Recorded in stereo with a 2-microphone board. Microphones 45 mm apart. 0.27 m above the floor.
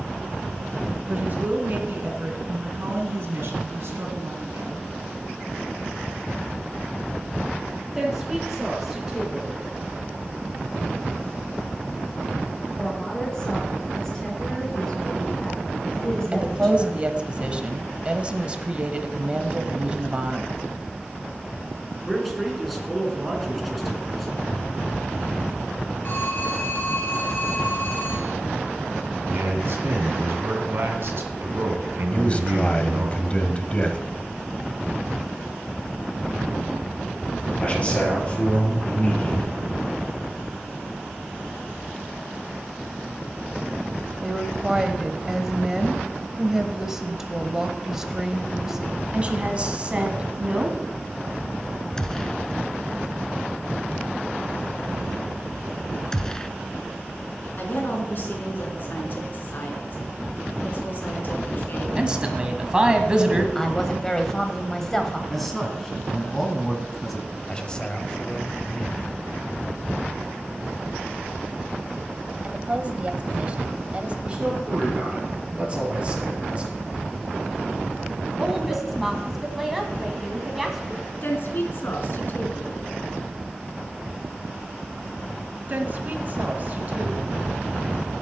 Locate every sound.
1.1 s a woman speaking: 40° right (ahead or behind), 2.5 m; by 4.8 s 60° right (ahead or behind), 2.5 m
8.0 s a woman speaking: 10° right (ahead or behind), 5.5 m
12.8 s a woman speaking: 15° left (ahead or behind), 4.5 m
16.3 s a woman speaking: 25° right (ahead or behind), 1.2 m
22.1 s a man speaking: centre (ahead or behind), 3.5 m
26.1 s a phone ringing: 45° left (ahead or behind), 6.5 m
29.3 s a man speaking: 60° right (ahead or behind), 2 m
32.1 s a man speaking: 30° left (ahead or behind), 1.2 m
37.6 s a man speaking: 30° left (ahead or behind), 5 m
44.2 s a woman speaking: 10° right (ahead or behind), 1.0 m
49.1 s a woman speaking: 30° right (ahead or behind), 1.8 m
52.0 s a gunshot: 15° left (ahead or behind), 0.6 m
57.6 s a woman speaking: 45° left (ahead or behind), 3.5 m
62.0 s a man speaking: 20° right (ahead or behind), 1.6 m
63.5 s a woman speaking: 10° left (ahead or behind), 1.5 m
65.3 s a man speaking: centre (ahead or behind), 1.8 m
67.5 s a man speaking: 20° left (ahead or behind), 1.2 m
72.4 s a woman speaking: 30° right (ahead or behind), 1.1 m
74.2 s a man speaking: 25° right (ahead or behind), 6 m
78.4 s a woman speaking: 5° right (ahead or behind), 1.9 m
81.2 s a woman speaking: 55° left (ahead or behind), 2.5 m
85.7 s a woman speaking: 40° right (ahead or behind), 1.6 m